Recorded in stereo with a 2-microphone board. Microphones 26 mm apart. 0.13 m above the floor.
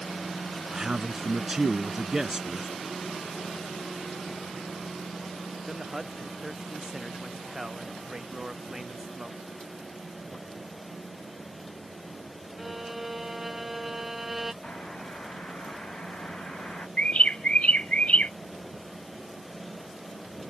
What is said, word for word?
I haven't the material to guess with. Then the hut and thirteen sinners went to hell in a great roar of flame and smoke.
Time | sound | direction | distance
0.7 | a man speaking | 30° right (ahead or behind) | ?
5.7 | a man speaking | 25° right (ahead or behind) | ?
12.6 | a violin | 20° right (ahead or behind) | ?
14.6 | a bird | 85° left | ?
17.0 | a bird | 65° left (ahead or behind) | ?